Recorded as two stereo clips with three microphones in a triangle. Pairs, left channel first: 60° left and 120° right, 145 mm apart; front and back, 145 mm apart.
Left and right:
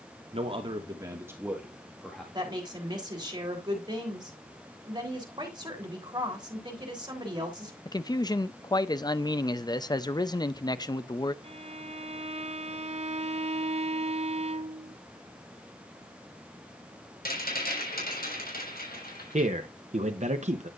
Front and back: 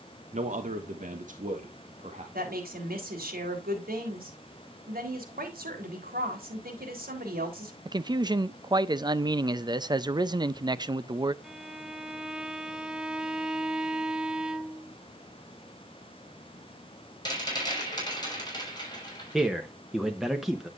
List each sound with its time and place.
0.3 s a man speaking: 155° right, 1.6 m; by 2.2 s 145° left, 2 m
2.3 s a woman speaking: straight behind, 3.5 m
7.8 s a man speaking: 120° left, 0.6 m
11.4 s a violin: 95° right, 0.6 m
17.2 s a rattle: 60° left, 6.5 m
19.3 s a man speaking: 95° right, 0.9 m